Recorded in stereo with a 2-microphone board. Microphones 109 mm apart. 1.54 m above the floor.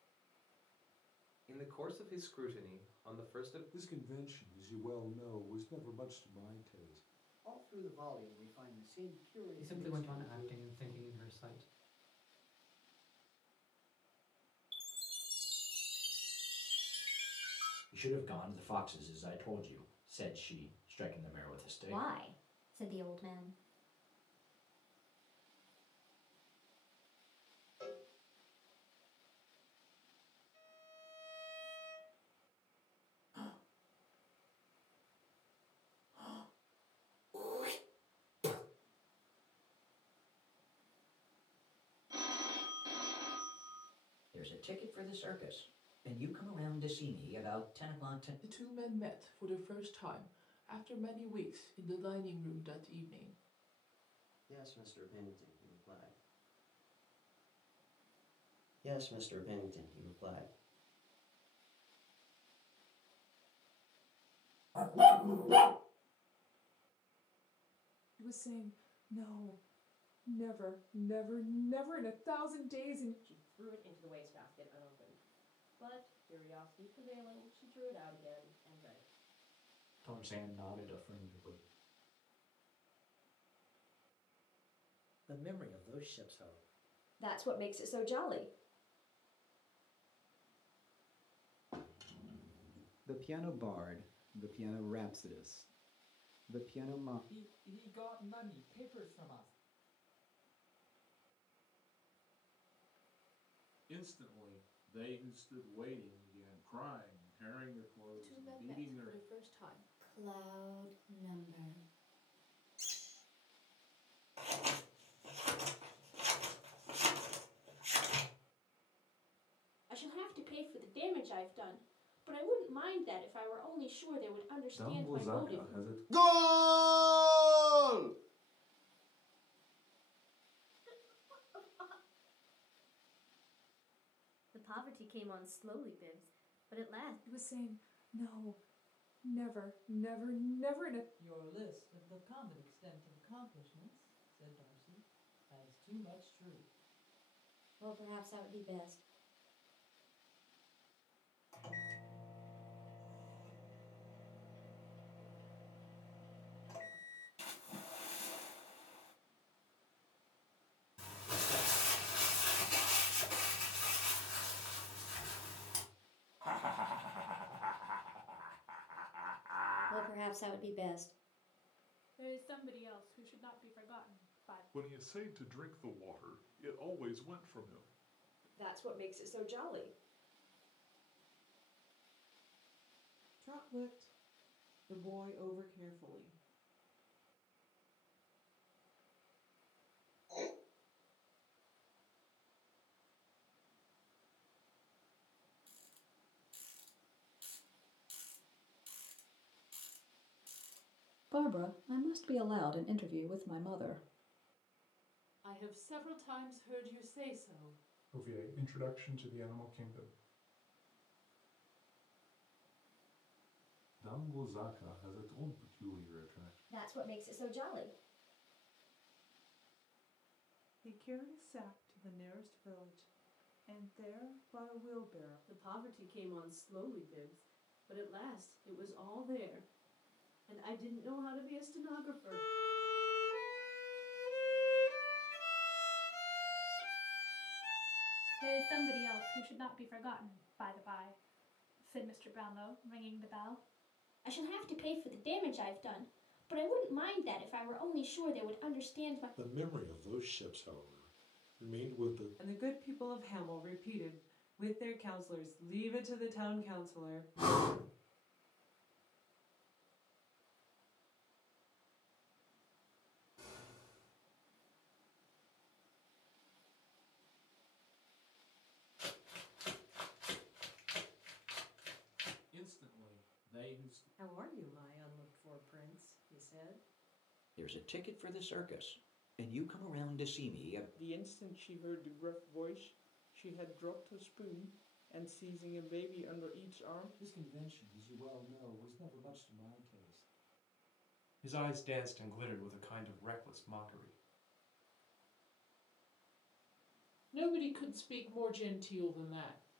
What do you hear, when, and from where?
1.5 s a man speaking: 10° right (ahead or behind), 1.0 m
3.7 s a man speaking: 30° left (ahead or behind), 0.6 m
7.4 s a man speaking: 35° right (ahead or behind), 1.8 m
9.6 s a man speaking: 10° left (ahead or behind), 1.7 m
14.7 s a chime: 55° right (ahead or behind), 0.6 m
17.9 s a man speaking: 55° left (ahead or behind), 1.6 m
21.9 s a woman speaking: 10° right (ahead or behind), 1.4 m
27.8 s a cowbell: 30° left (ahead or behind), 2 m
30.5 s a violin: 65° right (ahead or behind), 1.3 m
33.3 s a gasp: 30° right (ahead or behind), 1.5 m
37.3 s throat clearing: 70° right (ahead or behind), 0.9 m
42.1 s a phone ringing: 35° right (ahead or behind), 0.7 m
44.3 s a man speaking: 40° right (ahead or behind), 1.9 m
48.4 s a woman speaking: 5° right (ahead or behind), 1.2 m
54.5 s a man speaking: 40° left (ahead or behind), 1.1 m
58.8 s a man speaking: 70° right (ahead or behind), 0.9 m
64.8 s a dog barking: 40° right (ahead or behind), 2.5 m
68.2 s a woman speaking: 30° left (ahead or behind), 0.6 m
73.2 s a woman speaking: 20° right (ahead or behind), 0.9 m
80.0 s a man speaking: 10° right (ahead or behind), 2.0 m
85.3 s a man speaking: 15° right (ahead or behind), 0.6 m
87.2 s a woman speaking: 45° left (ahead or behind), 0.7 m
91.7 s a drawer: 35° right (ahead or behind), 0.7 m
93.1 s a man speaking: 10° right (ahead or behind), 0.6 m
97.3 s a man speaking: 60° left (ahead or behind), 1.3 m
103.9 s a man speaking: 10° right (ahead or behind), 2 m
108.2 s a woman speaking: centre (ahead or behind), 1.0 m
110.0 s a woman speaking: 70° right (ahead or behind), 1.0 m
112.8 s a bird: 25° right (ahead or behind), 2 m
114.4 s scissors: 70° right (ahead or behind), 0.7 m
119.9 s a woman speaking: 55° right (ahead or behind), 1.1 m
124.8 s a man speaking: 15° right (ahead or behind), 1.3 m
126.1 s a shout: 30° right (ahead or behind), 0.5 m
130.9 s laughter: 10° right (ahead or behind), 1.6 m
134.5 s a woman speaking: 20° right (ahead or behind), 0.7 m
137.3 s a woman speaking: 20° left (ahead or behind), 0.5 m
141.2 s a woman speaking: 55° right (ahead or behind), 2 m
147.8 s a woman speaking: 50° right (ahead or behind), 0.9 m
151.5 s a microwave: 25° left (ahead or behind), 1.2 m
157.4 s a splash: 70° left (ahead or behind), 1.1 m
161.0 s crumpling: 5° right (ahead or behind), 2.5 m
166.4 s laughter: 30° right (ahead or behind), 0.5 m
169.9 s a woman speaking: 75° left (ahead or behind), 0.6 m
172.2 s a woman speaking: 40° left (ahead or behind), 0.8 m
174.7 s a man speaking: 10° right (ahead or behind), 0.7 m
178.6 s a woman speaking: 70° right (ahead or behind), 0.8 m
183.4 s a woman speaking: 45° right (ahead or behind), 0.5 m
190.3 s writing: 30° right (ahead or behind), 2 m
195.7 s a rattle: 50° right (ahead or behind), 0.7 m
201.3 s a woman speaking: 50° right (ahead or behind), 0.5 m
205.4 s a woman speaking: 75° right (ahead or behind), 0.9 m
208.1 s a man speaking: 45° right (ahead or behind), 2.0 m
214.0 s a man speaking: 50° right (ahead or behind), 2 m
216.7 s a woman speaking: 50° left (ahead or behind), 1.7 m
220.8 s a woman speaking: centre (ahead or behind), 0.5 m
225.5 s a woman speaking: 35° right (ahead or behind), 1.1 m
232.3 s a violin: 25° left (ahead or behind), 0.6 m
238.4 s a woman speaking: 5° left (ahead or behind), 1.8 m
244.2 s a woman speaking: 75° left (ahead or behind), 0.8 m
249.4 s a man speaking: 80° right, 0.7 m
252.4 s a woman speaking: 25° left (ahead or behind), 1.2 m
257.4 s breathing: 50° left (ahead or behind), 1.7 m
263.4 s an explosion: 35° right (ahead or behind), 1.8 m
269.0 s crumpling: 5° right (ahead or behind), 1.6 m
272.5 s a man speaking: 50° right (ahead or behind), 2 m
274.2 s a woman speaking: 15° right (ahead or behind), 1.0 m
277.6 s a man speaking: 70° left (ahead or behind), 0.5 m
281.0 s a woman speaking: 80° left, 0.5 m
287.2 s a man speaking: 70° right (ahead or behind), 1.3 m
291.4 s a man speaking: 80° left, 0.9 m
297.3 s a woman speaking: 60° left (ahead or behind), 0.9 m